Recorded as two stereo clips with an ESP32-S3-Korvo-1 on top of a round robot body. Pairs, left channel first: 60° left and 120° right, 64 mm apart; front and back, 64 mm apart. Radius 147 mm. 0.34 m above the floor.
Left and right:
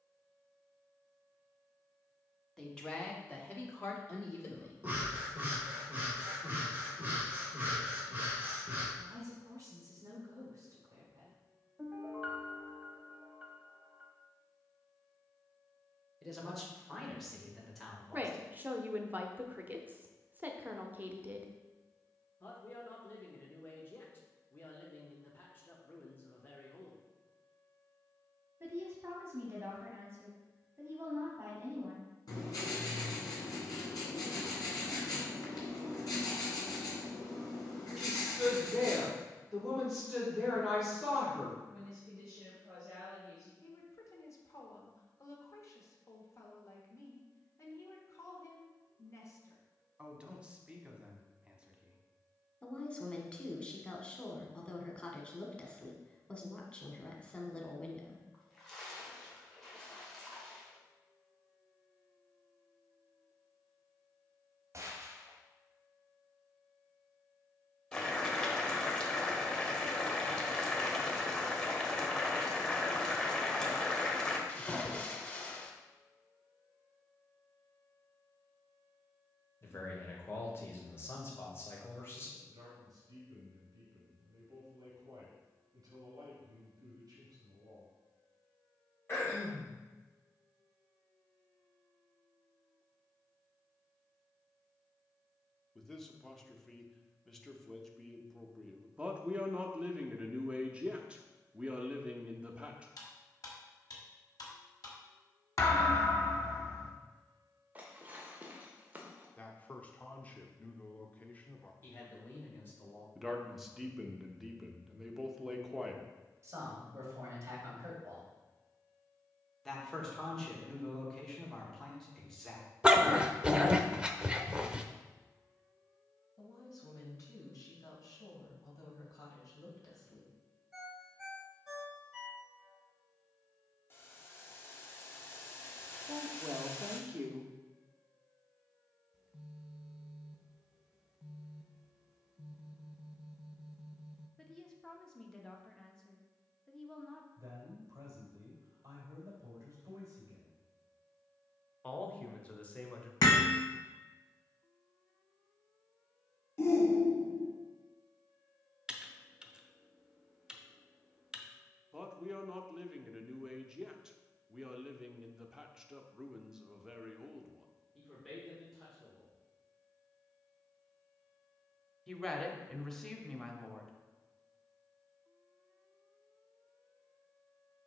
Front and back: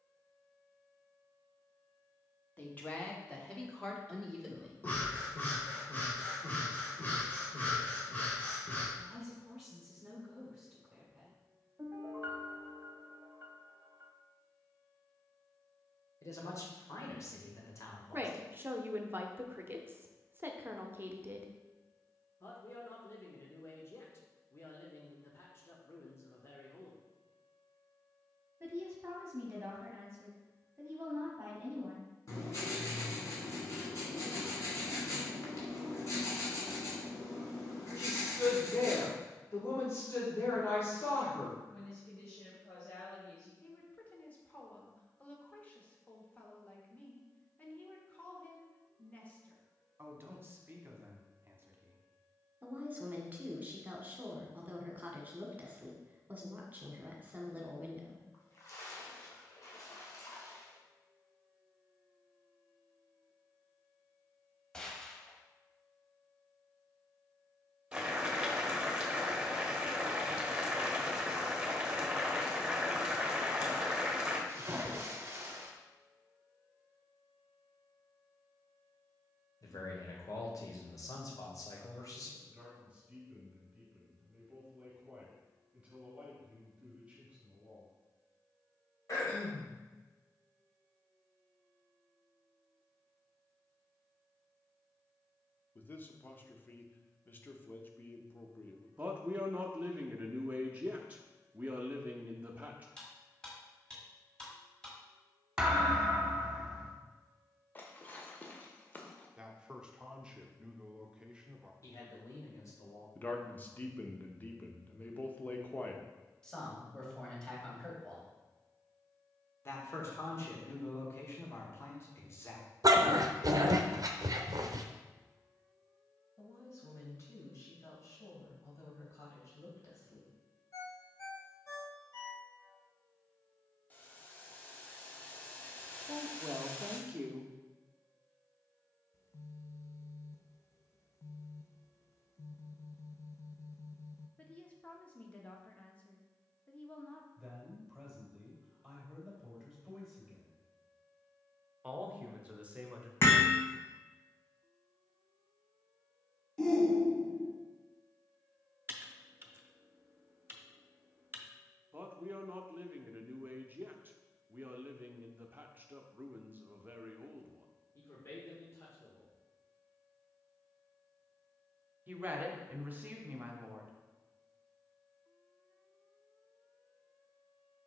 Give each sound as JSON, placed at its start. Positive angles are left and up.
{"t": 2.6, "sound": "a woman speaking", "azimuth_deg": -10, "distance_m": 1.5}
{"t": 4.8, "sound": "breathing", "azimuth_deg": -60, "distance_m": 1.6}
{"t": 9.0, "sound": "a woman speaking", "azimuth_deg": -100, "distance_m": 1.9}
{"t": 11.8, "sound": "a piano", "azimuth_deg": 180, "distance_m": 1.2}
{"t": 16.2, "sound": "a man speaking", "azimuth_deg": -30, "distance_m": 1.7}
{"t": 18.1, "sound": "a woman speaking", "azimuth_deg": -160, "distance_m": 1.0}
{"t": 22.4, "sound": "a man speaking", "azimuth_deg": 20, "distance_m": 1.3}
{"t": 28.6, "sound": "a woman speaking", "azimuth_deg": -140, "distance_m": 1.6}
{"t": 32.3, "sound": "writing", "azimuth_deg": 35, "distance_m": 2.0}
{"t": 38.0, "sound": "a woman speaking", "azimuth_deg": -35, "distance_m": 2.5}
{"t": 41.7, "sound": "a woman speaking", "azimuth_deg": -40, "distance_m": 2.0}
{"t": 43.6, "sound": "a woman speaking", "azimuth_deg": 60, "distance_m": 1.6}
{"t": 50.0, "sound": "a man speaking", "azimuth_deg": 180, "distance_m": 1.3}
{"t": 52.6, "sound": "a woman speaking", "azimuth_deg": 125, "distance_m": 1.5}
{"t": 58.3, "sound": "a splash", "azimuth_deg": -25, "distance_m": 1.9}
{"t": 64.7, "sound": "a gunshot", "azimuth_deg": -80, "distance_m": 1.0}
{"t": 67.9, "sound": "boiling", "azimuth_deg": 120, "distance_m": 1.6}
{"t": 74.5, "sound": "a splash", "azimuth_deg": 125, "distance_m": 0.8}
{"t": 79.6, "sound": "a man speaking", "azimuth_deg": 15, "distance_m": 1.6}
{"t": 82.5, "sound": "a man speaking", "azimuth_deg": -110, "distance_m": 2.5}
{"t": 89.1, "sound": "throat clearing", "azimuth_deg": 10, "distance_m": 3.0}
{"t": 95.8, "sound": "a man speaking", "azimuth_deg": -20, "distance_m": 1.0}
{"t": 99.0, "sound": "a man speaking", "azimuth_deg": -165, "distance_m": 0.8}
{"t": 103.0, "sound": "cutlery clinking", "azimuth_deg": 75, "distance_m": 1.6}
{"t": 105.6, "sound": "a thud", "azimuth_deg": 100, "distance_m": 1.2}
{"t": 107.8, "sound": "dishes clattering", "azimuth_deg": -60, "distance_m": 1.1}
{"t": 109.4, "sound": "a man speaking", "azimuth_deg": 110, "distance_m": 1.1}
{"t": 111.8, "sound": "a man speaking", "azimuth_deg": 10, "distance_m": 2.0}
{"t": 113.2, "sound": "a man speaking", "azimuth_deg": -35, "distance_m": 1.0}
{"t": 116.4, "sound": "a man speaking", "azimuth_deg": -80, "distance_m": 2.5}
{"t": 119.7, "sound": "a man speaking", "azimuth_deg": -20, "distance_m": 1.6}
{"t": 122.8, "sound": "a dog barking", "azimuth_deg": 165, "distance_m": 0.7}
{"t": 126.4, "sound": "a woman speaking", "azimuth_deg": 40, "distance_m": 2.5}
{"t": 130.7, "sound": "a ringtone", "azimuth_deg": -40, "distance_m": 1.3}
{"t": 133.9, "sound": "boiling", "azimuth_deg": 40, "distance_m": 1.2}
{"t": 136.0, "sound": "a woman speaking", "azimuth_deg": -135, "distance_m": 1.0}
{"t": 139.1, "sound": "a phone buzzing", "azimuth_deg": -40, "distance_m": 0.6}
{"t": 144.4, "sound": "a woman speaking", "azimuth_deg": -5, "distance_m": 1.1}
{"t": 147.4, "sound": "a man speaking", "azimuth_deg": -95, "distance_m": 3.0}
{"t": 151.8, "sound": "a man speaking", "azimuth_deg": 120, "distance_m": 1.2}
{"t": 153.2, "sound": "hammering", "azimuth_deg": 50, "distance_m": 1.2}
{"t": 156.6, "sound": "a shout", "azimuth_deg": 75, "distance_m": 1.1}
{"t": 158.9, "sound": "typing on a keyboard", "azimuth_deg": 170, "distance_m": 1.0}
{"t": 161.9, "sound": "a man speaking", "azimuth_deg": 170, "distance_m": 0.9}
{"t": 167.9, "sound": "a man speaking", "azimuth_deg": -25, "distance_m": 1.7}
{"t": 172.1, "sound": "a woman speaking", "azimuth_deg": 140, "distance_m": 1.2}